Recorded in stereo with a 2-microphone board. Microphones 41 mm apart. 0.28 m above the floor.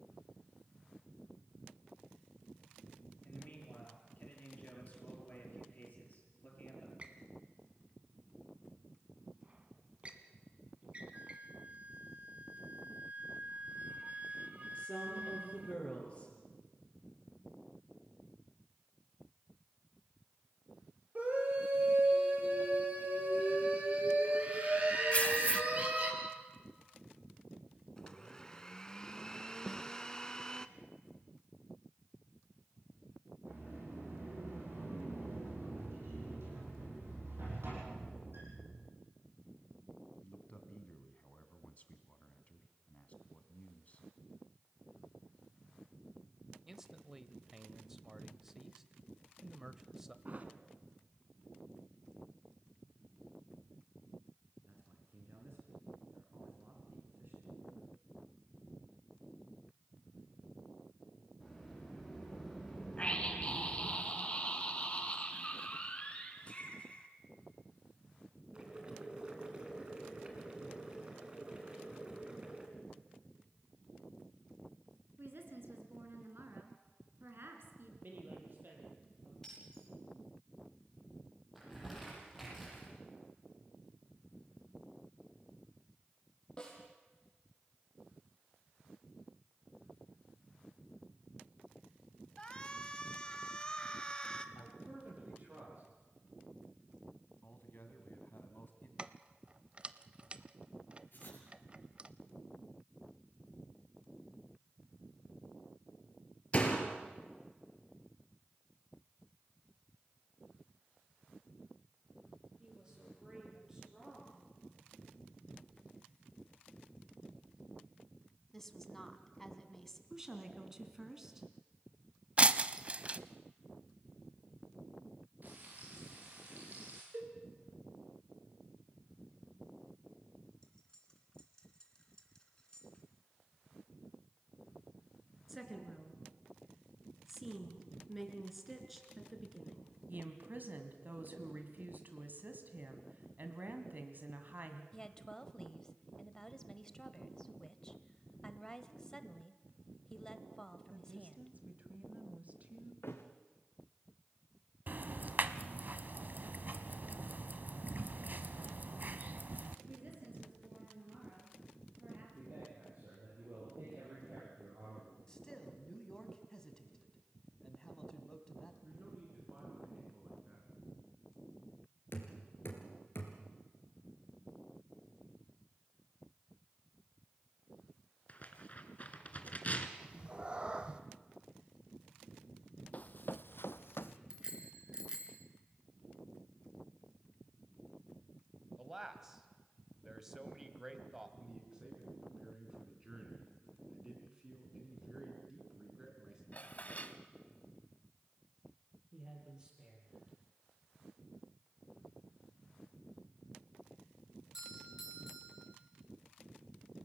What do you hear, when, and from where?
3.2 s a man speaking: 45° left (ahead or behind), 6.5 m
7.0 s a squeak: 30° right (ahead or behind), 1.7 m
11.1 s a flute: 40° right (ahead or behind), 0.8 m
14.8 s a woman speaking: 30° left (ahead or behind), 6 m
21.1 s a scream: 40° right (ahead or behind), 5 m
25.1 s tearing paper: 35° left (ahead or behind), 0.8 m
28.0 s a blender: 20° left (ahead or behind), 0.9 m
29.7 s a snare drum: centre (ahead or behind), 1.1 m
33.5 s a sliding door: 85° right, 9.5 m
40.2 s a man speaking: 35° left (ahead or behind), 2 m
46.7 s a man speaking: 10° right (ahead or behind), 0.9 m
50.2 s a thud: 40° right (ahead or behind), 1.2 m
54.7 s a man speaking: 65° right (ahead or behind), 2.5 m
61.4 s a sliding door: centre (ahead or behind), 7.5 m
63.0 s a scream: 30° left (ahead or behind), 3 m
68.5 s boiling: 25° right (ahead or behind), 3 m
75.2 s a woman speaking: 70° right (ahead or behind), 3.5 m
78.0 s a man speaking: 55° right (ahead or behind), 6.5 m
79.4 s breaking glass: 10° left (ahead or behind), 9.5 m
81.5 s crumpling: 5° right (ahead or behind), 9.5 m
86.6 s a snare drum: 20° left (ahead or behind), 5.5 m
92.4 s a shout: 25° left (ahead or behind), 1.7 m
94.5 s a man speaking: 55° right (ahead or behind), 9.5 m
97.4 s a man speaking: 55° left (ahead or behind), 2.5 m
99.0 s keys jangling: 30° right (ahead or behind), 0.6 m
101.1 s writing: 45° left (ahead or behind), 4.5 m
106.5 s a door slam: 35° left (ahead or behind), 3 m
112.6 s a woman speaking: 20° right (ahead or behind), 7.5 m
118.5 s a woman speaking: 10° left (ahead or behind), 2 m
120.1 s a woman speaking: 15° right (ahead or behind), 2.5 m
122.4 s breaking glass: 30° right (ahead or behind), 0.7 m
125.4 s frying: 45° right (ahead or behind), 6.5 m
127.1 s a cowbell: 55° right (ahead or behind), 3 m
130.6 s cutlery clinking: 20° left (ahead or behind), 2 m
135.5 s a woman speaking: 5° right (ahead or behind), 3 m
140.1 s a woman speaking: 50° right (ahead or behind), 2.5 m
144.9 s a woman speaking: 15° left (ahead or behind), 1.3 m
150.9 s a woman speaking: 45° right (ahead or behind), 1.8 m
153.0 s a thud: 80° left, 2 m
154.9 s ticking: 50° right (ahead or behind), 0.9 m
159.9 s a woman speaking: 45° right (ahead or behind), 6.5 m
162.3 s a man speaking: 75° right (ahead or behind), 7.5 m
165.3 s a man speaking: 20° left (ahead or behind), 1.9 m
168.8 s a man speaking: 40° right (ahead or behind), 3 m
172.1 s knocking: 65° left (ahead or behind), 3 m
178.3 s tearing paper: 40° left (ahead or behind), 1.6 m
180.0 s a cat meowing: 25° right (ahead or behind), 1.4 m
182.9 s running footsteps: 45° left (ahead or behind), 0.6 m; by 184.2 s 75° left (ahead or behind), 0.8 m
184.3 s a bicycle bell: 20° right (ahead or behind), 2.5 m
188.8 s a man speaking: 15° right (ahead or behind), 1.9 m
191.4 s a man speaking: 20° right (ahead or behind), 3 m
196.5 s dishes clattering: 40° left (ahead or behind), 1.2 m
199.1 s a man speaking: 25° right (ahead or behind), 6.5 m
204.5 s a doorbell: 15° right (ahead or behind), 6 m